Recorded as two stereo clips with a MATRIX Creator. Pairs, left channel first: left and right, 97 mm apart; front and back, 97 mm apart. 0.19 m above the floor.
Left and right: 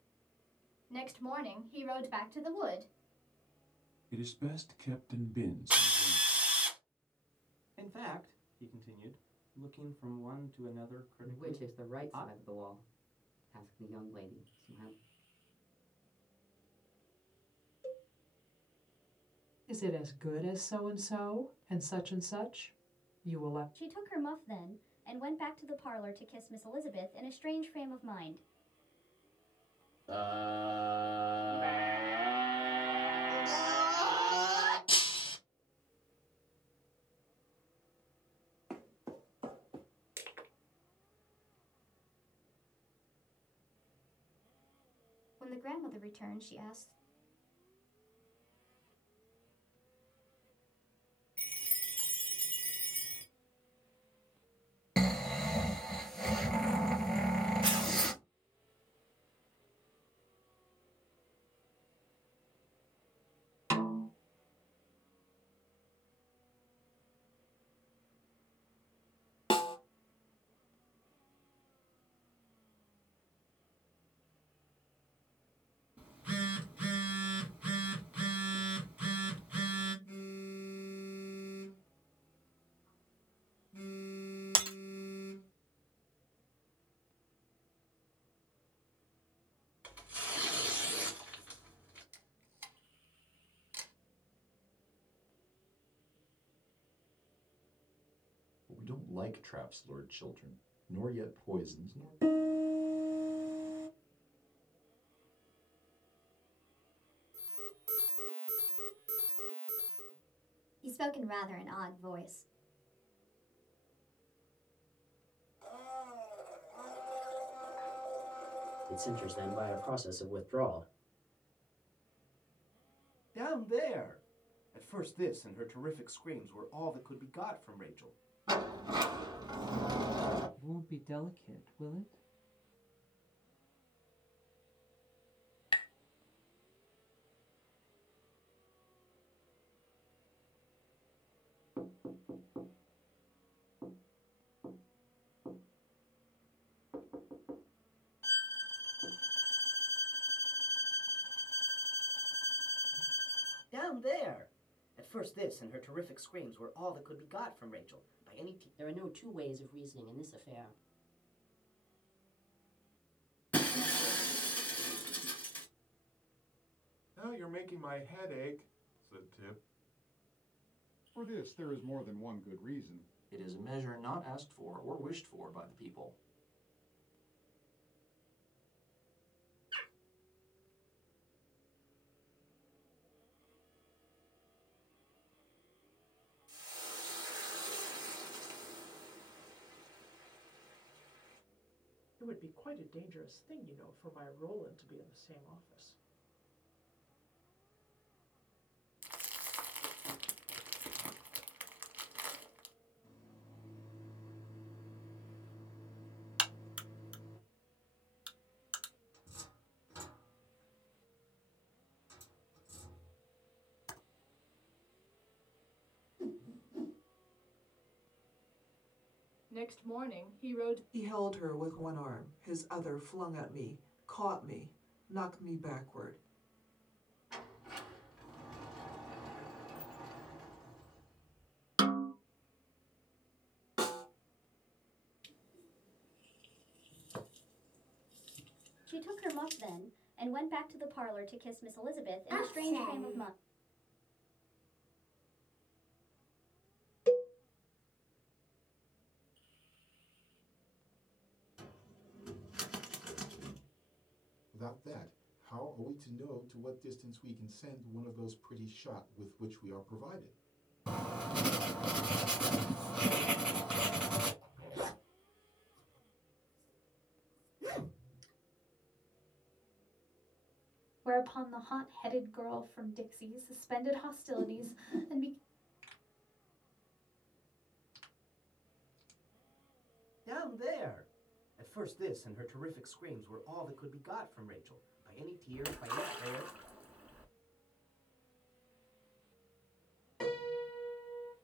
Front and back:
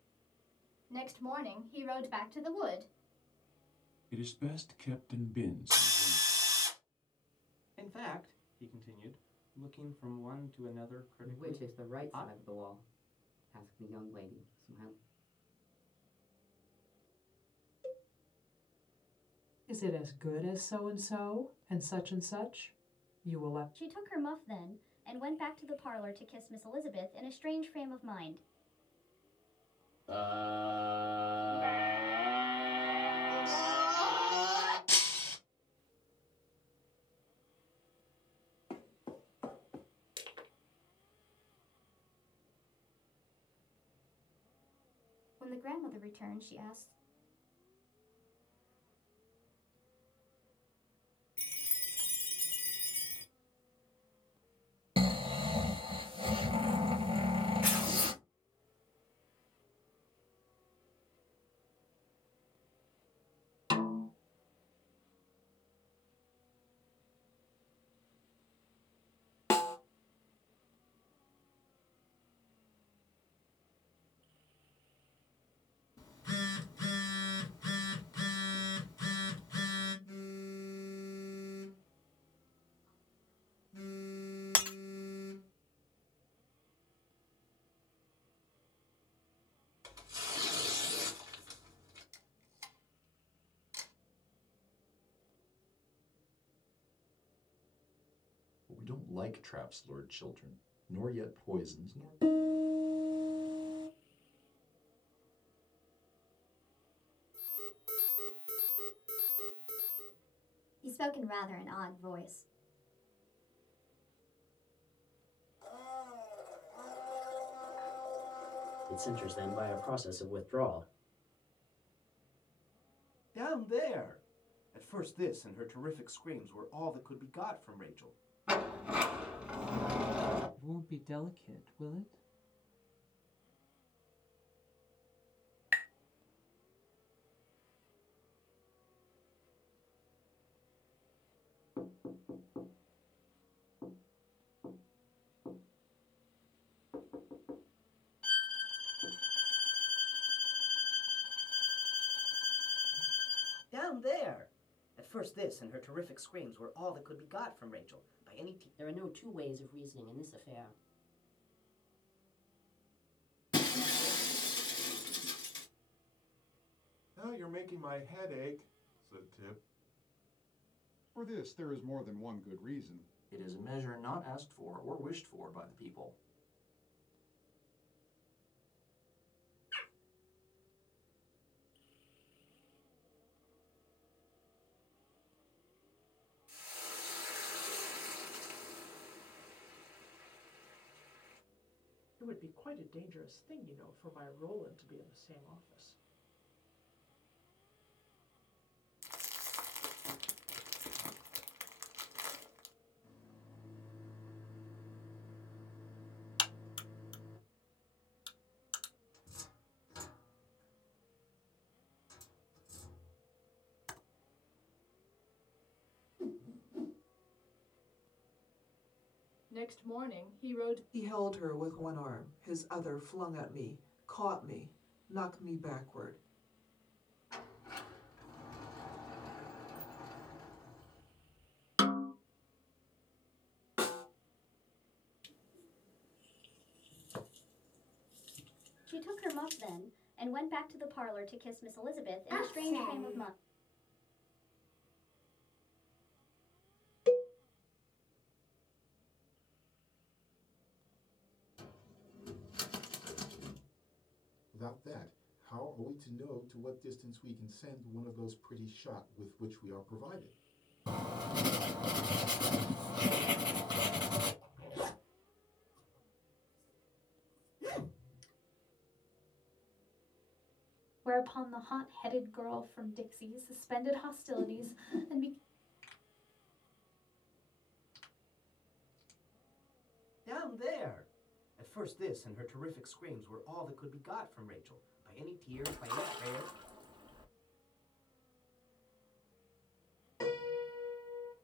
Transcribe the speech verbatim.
Next morning, he rode back to the wood. It is best kept in bins. In fact, he continued, looking from one to another critically. Which is the right side of the wall? Asked the young lady, smiling. Is it as good as so-and-so and such and such? You will let... She took her muff then, and went back to the parlor to kiss Miss Elizabeth in a strange frame of mind. Uh... When the grandmother returned, she asked, We don't like traps, Lord Chiltern, nor yet poisons, nor... He spoke in rather an odd voice. It centers them by a process of withdrawal. Down there! At first this and her terrific screams were all that could be got from Rachel. It won't be delicate, will it? Down there! At first this and her terrific screams were all that could be got from Rachel. By any t there are no two ways of reasoning in this affair. Now you're making my head ache, said Tip. For this, there is more than one good reason. It is a measure not asked for or wished for by the people. It would be quite a dangerous thing, you know, for my Roland to be in the same office. Next morning, he rode... He held her with one arm, his other flung at me, caught me, knocked me backward. She took her muff then, and went back to the parlor to kiss Miss Elizabeth in a strange frame of mind. Without that, how are we to know to what distance we can send one of those pretty shot with which we are provided? Whereupon the hot-headed girl from Dixie suspended hostilities and be... Down there! At first this and her terrific screams were all that could be got from Rachel. By any tears, by any prayers.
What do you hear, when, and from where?
0.9 s a woman speaking: straight behind, 1.5 m; by 2.9 s 90° right, 1.4 m
4.1 s a man speaking: 80° right, 1.2 m
5.7 s a drill: 160° right, 0.6 m
7.8 s a man speaking: 75° right, 1.0 m
11.2 s a man speaking: 150° right, 1.4 m
17.8 s a cowbell: 40° right, 1.1 m
19.7 s a woman speaking: 150° right, 1.0 m
23.8 s a woman speaking: 65° left, 1.1 m
30.1 s a scream: 100° right, 2 m
34.9 s breaking glass: 65° left, 0.7 m
38.7 s footsteps: 5° right, 1.0 m; by 39.9 s 95° right, 1.2 m
40.2 s crushing: 155° right, 0.9 m
45.4 s a woman speaking: 160° left, 1.0 m
51.4 s a chime: 35° left, 0.6 m
55.0 s snoring: 175° left, 0.6 m
57.6 s tearing paper: 110° right, 1.3 m
63.7 s a snare drum: 145° right, 1.4 m
69.5 s a snare drum: 60° left, 0.7 m
76.0 s a phone buzzing: 20° right, 1.2 m
80.0 s a phone buzzing: 35° left, 1.1 m
84.5 s breaking glass: 105° right, 1.0 m
89.8 s tearing paper: 155° right, 1.6 m
92.1 s a camera shutter: 140° right, 0.7 m
98.7 s a man speaking: 100° right, 1.1 m
102.2 s a piano: 145° right, 1.5 m
107.3 s an alarm: 135° right, 1.4 m
110.8 s a woman speaking: 5° right, 1.1 m
115.6 s a blender: 10° left, 1.0 m
118.9 s a man speaking: 115° right, 1.8 m
123.3 s a man speaking: 40° left, 1.2 m
128.5 s a sliding door: 105° right, 0.9 m
130.6 s a woman speaking: 80° left, 1.0 m
135.7 s tapping: 110° left, 0.5 m
141.8 s knocking: 35° right, 1.1 m
148.2 s a violin: 65° left, 0.5 m
153.7 s a man speaking: 25° left, 1.3 m
158.8 s a woman speaking: 30° right, 1.0 m
163.5 s breaking glass: 15° left, 1.6 m
167.2 s a man speaking: 150° right, 1.6 m
171.2 s a man speaking: 75° left, 1.0 m
173.3 s a man speaking: 5° right, 1.2 m
179.7 s a bird: 65° right, 1.1 m
186.5 s frying: 115° right, 1.4 m
192.2 s a woman speaking: 35° left, 1.6 m
199.0 s crumpling: 145° right, 0.5 m
203.0 s a microwave: 55° left, 1.0 m
206.4 s a crack: 15° right, 0.7 m
209.1 s a cupboard door: 30° right, 2 m
213.9 s typing on a keyboard: 90° left, 0.8 m
216.2 s a whoosh: 120° right, 2 m
219.5 s a woman speaking: 20° left, 1.5 m
220.9 s a woman speaking: 5° left, 1.9 m
227.3 s a sliding door: 5° right, 1.8 m
231.8 s a snare drum: 125° right, 0.9 m
233.8 s a snare drum: 120° right, 2 m
235.2 s crushing: 25° left, 1.2 m
238.9 s a woman speaking: 55° right, 1.0 m
242.3 s a child speaking: 50° right, 0.8 m
247.1 s a cowbell: 115° left, 1.1 m
251.6 s a cupboard door: 10° right, 1.4 m
254.5 s a man speaking: 5° left, 1.9 m
260.9 s writing: 175° right, 1.9 m
264.4 s a zipper: 40° right, 1.0 m
271.1 s a woman speaking: 140° right, 1.1 m
274.4 s a whoosh: 40° right, 0.7 m
275.8 s a pop: 40° right, 2 m
280.3 s a man speaking: 85° right, 2 m
285.5 s a splash: 165° right, 1.1 m
290.2 s a piano: 10° left, 1.2 m